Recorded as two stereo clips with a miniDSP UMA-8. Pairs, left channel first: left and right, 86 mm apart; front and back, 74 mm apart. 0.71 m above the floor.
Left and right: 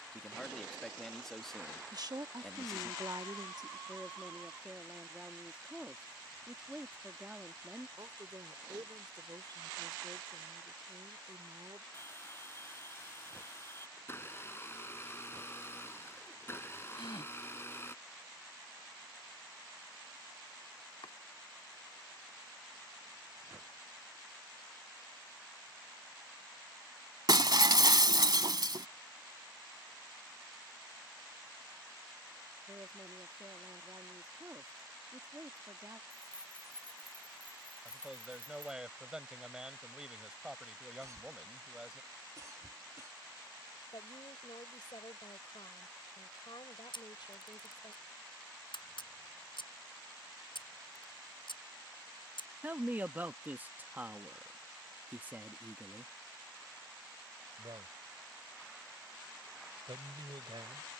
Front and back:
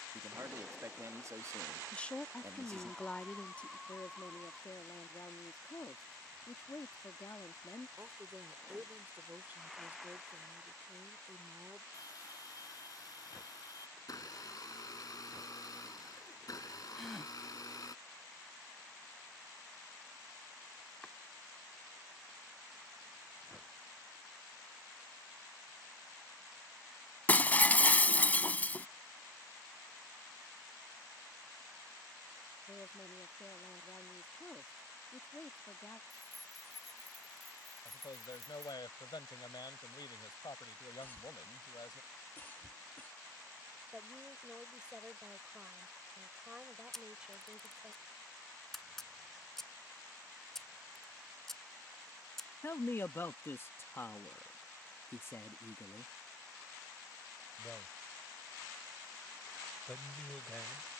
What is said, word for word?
We can hardly expect any so soon. The short afternoon glided into ether of many a fair land round News Cove, which waits for gallant men. After that, Abram's devotion to his great family became a mild... There is many a fair land round News Cove, which waits for gallant... I suppose there's no way of preventing a man from leaving his property to a young woman who has no... That years nor be settled by a crime, and a crime of that nature brings its own... Tell me about this tower, he said eagerly. No. But kneel down.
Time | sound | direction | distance
0.1 | a man speaking | 170° left | ?
1.9 | a woman speaking | 75° right | ?
3.9 | a woman speaking | 20° right | ?
8.0 | a woman speaking | 120° right | ?
11.9 | a bell | 30° left | ?
14.0 | a blender | 30° left | ?
16.9 | a gasp | 90° left | ?
21.0 | chopping | 80° left | ?
27.3 | breaking glass | 65° right | ?
32.7 | a woman speaking | 50° right | ?
36.1 | keys jangling | 90° left | ?
37.9 | a man speaking | 10° right | ?
41.0 | a cough | 60° right | ?
43.9 | a woman speaking | 100° left | ?
46.9 | a camera shutter | 85° left | ?
52.6 | a man speaking | 35° right | ?
57.6 | a man speaking | 80° right | ?